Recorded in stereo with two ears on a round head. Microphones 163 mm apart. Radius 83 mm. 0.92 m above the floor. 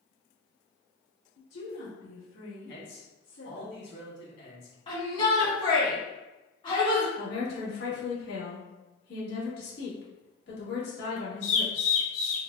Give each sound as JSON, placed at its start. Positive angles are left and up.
{"t": 1.4, "sound": "a woman speaking", "side_deg": 80, "distance_m": 1.6}
{"t": 2.7, "sound": "a man speaking", "side_deg": 70, "distance_m": 1.9}
{"t": 4.9, "sound": "a shout", "side_deg": 25, "distance_m": 1.3}
{"t": 7.2, "sound": "a woman speaking", "side_deg": 60, "distance_m": 1.7}
{"t": 11.4, "sound": "a bird", "side_deg": 75, "distance_m": 0.9}